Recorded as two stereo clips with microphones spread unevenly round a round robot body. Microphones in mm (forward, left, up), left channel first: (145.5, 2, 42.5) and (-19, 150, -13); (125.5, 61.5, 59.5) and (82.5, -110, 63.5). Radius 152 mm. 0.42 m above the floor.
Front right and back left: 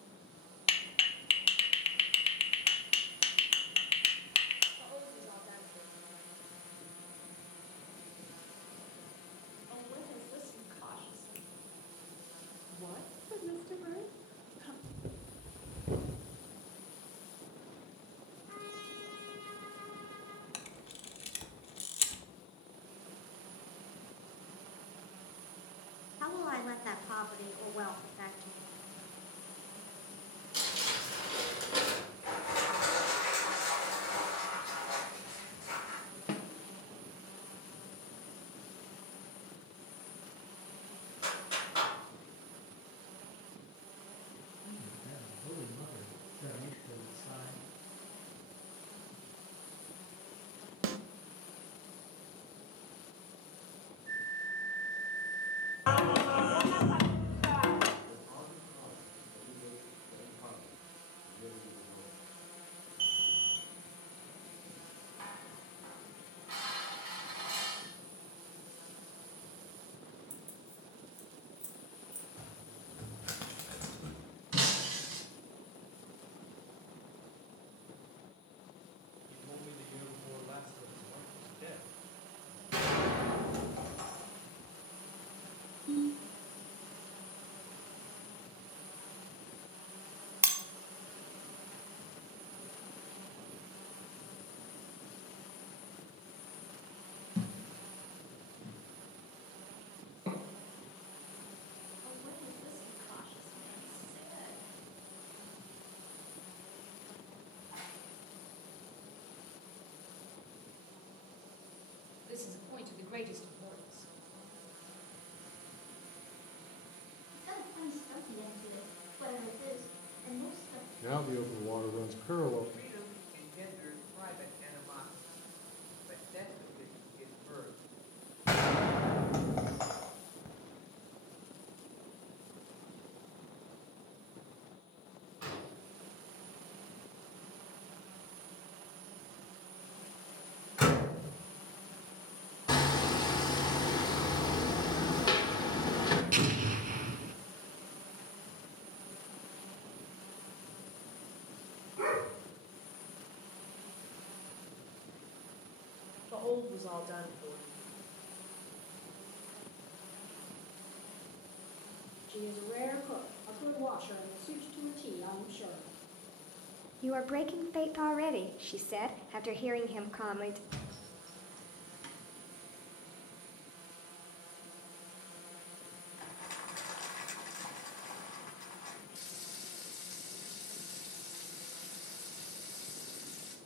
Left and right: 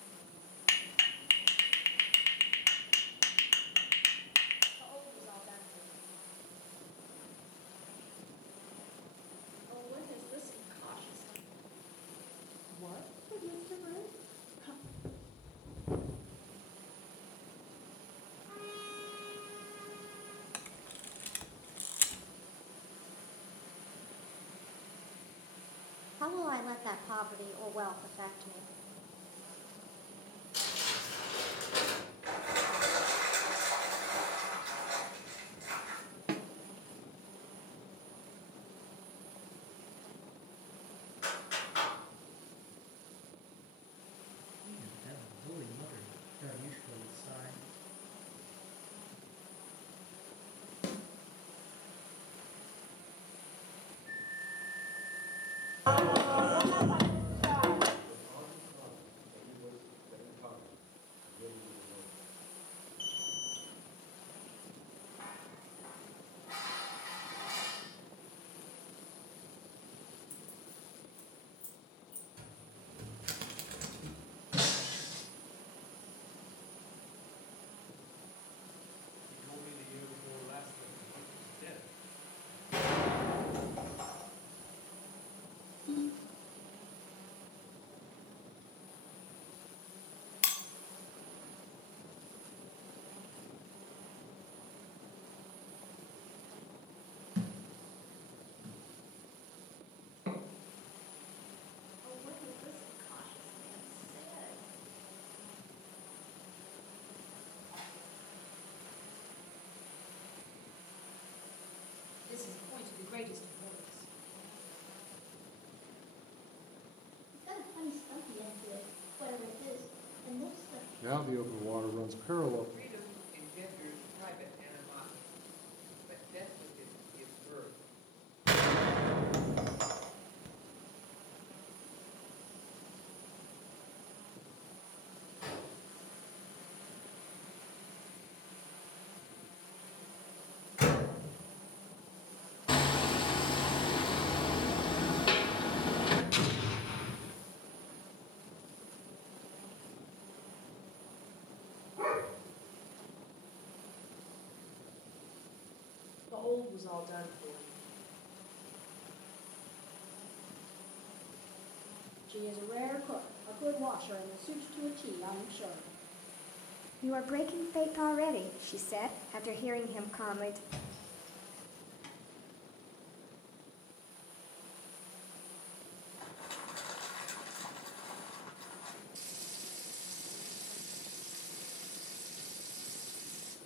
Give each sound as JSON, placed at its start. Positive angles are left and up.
{"t": 0.7, "sound": "a clap", "azimuth_deg": 25, "distance_m": 0.7}
{"t": 4.8, "sound": "a woman speaking", "azimuth_deg": 115, "distance_m": 1.6}
{"t": 9.7, "sound": "a woman speaking", "azimuth_deg": -95, "distance_m": 1.9}
{"t": 11.3, "sound": "a finger snap", "azimuth_deg": -10, "distance_m": 1.4}
{"t": 12.7, "sound": "a woman speaking", "azimuth_deg": 75, "distance_m": 1.2}
{"t": 14.8, "sound": "breathing", "azimuth_deg": 170, "distance_m": 0.6}
{"t": 18.5, "sound": "a trumpet", "azimuth_deg": 175, "distance_m": 2.0}
{"t": 20.5, "sound": "a camera shutter", "azimuth_deg": 15, "distance_m": 1.0}
{"t": 26.2, "sound": "a woman speaking", "azimuth_deg": -45, "distance_m": 1.1}
{"t": 30.5, "sound": "crumpling", "azimuth_deg": 70, "distance_m": 5.5}
{"t": 32.2, "sound": "crushing", "azimuth_deg": -115, "distance_m": 3.0}
{"t": 36.3, "sound": "a snare drum", "azimuth_deg": -105, "distance_m": 0.7}
{"t": 41.2, "sound": "a clap", "azimuth_deg": 70, "distance_m": 5.0}
{"t": 44.6, "sound": "a man speaking", "azimuth_deg": -100, "distance_m": 2.5}
{"t": 50.8, "sound": "a snare drum", "azimuth_deg": 110, "distance_m": 0.6}
{"t": 54.1, "sound": "a flute", "azimuth_deg": 95, "distance_m": 1.2}
{"t": 55.9, "sound": "singing", "azimuth_deg": -35, "distance_m": 0.7}
{"t": 58.0, "sound": "a man speaking", "azimuth_deg": -135, "distance_m": 3.5}
{"t": 63.0, "sound": "an alarm", "azimuth_deg": 155, "distance_m": 1.0}
{"t": 65.2, "sound": "dishes clattering", "azimuth_deg": 155, "distance_m": 2.5}
{"t": 70.3, "sound": "keys jangling", "azimuth_deg": 105, "distance_m": 3.0}
{"t": 72.4, "sound": "a cupboard door", "azimuth_deg": -145, "distance_m": 0.9}
{"t": 74.5, "sound": "breaking glass", "azimuth_deg": 175, "distance_m": 1.6}
{"t": 79.3, "sound": "a man speaking", "azimuth_deg": 85, "distance_m": 1.6}
{"t": 82.7, "sound": "a gunshot", "azimuth_deg": 135, "distance_m": 3.0}
{"t": 85.9, "sound": "a ringtone", "azimuth_deg": 110, "distance_m": 4.0}
{"t": 90.4, "sound": "breaking glass", "azimuth_deg": 55, "distance_m": 1.6}
{"t": 97.3, "sound": "a thud", "azimuth_deg": -145, "distance_m": 1.7}
{"t": 102.0, "sound": "a woman speaking", "azimuth_deg": 135, "distance_m": 3.5}
{"t": 107.6, "sound": "a crack", "azimuth_deg": 180, "distance_m": 4.0}
{"t": 112.3, "sound": "a woman speaking", "azimuth_deg": 90, "distance_m": 2.5}
{"t": 117.3, "sound": "a woman speaking", "azimuth_deg": -175, "distance_m": 3.5}
{"t": 121.0, "sound": "a man speaking", "azimuth_deg": -125, "distance_m": 0.8}
{"t": 122.7, "sound": "a man speaking", "azimuth_deg": -135, "distance_m": 2.0}
{"t": 128.5, "sound": "a gunshot", "azimuth_deg": -125, "distance_m": 0.7}
{"t": 135.4, "sound": "an explosion", "azimuth_deg": 130, "distance_m": 4.0}
{"t": 140.8, "sound": "a door slam", "azimuth_deg": 50, "distance_m": 4.0}
{"t": 142.7, "sound": "hammering", "azimuth_deg": 40, "distance_m": 1.1}
{"t": 146.3, "sound": "an explosion", "azimuth_deg": 80, "distance_m": 1.0}
{"t": 152.0, "sound": "a dog barking", "azimuth_deg": 180, "distance_m": 2.5}
{"t": 156.3, "sound": "a woman speaking", "azimuth_deg": 70, "distance_m": 2.0}
{"t": 162.3, "sound": "a woman speaking", "azimuth_deg": -105, "distance_m": 1.0}
{"t": 167.0, "sound": "a woman speaking", "azimuth_deg": 115, "distance_m": 0.7}
{"t": 170.7, "sound": "a thud", "azimuth_deg": 105, "distance_m": 1.8}
{"t": 176.2, "sound": "crushing", "azimuth_deg": 15, "distance_m": 1.1}
{"t": 179.2, "sound": "frying", "azimuth_deg": -105, "distance_m": 1.6}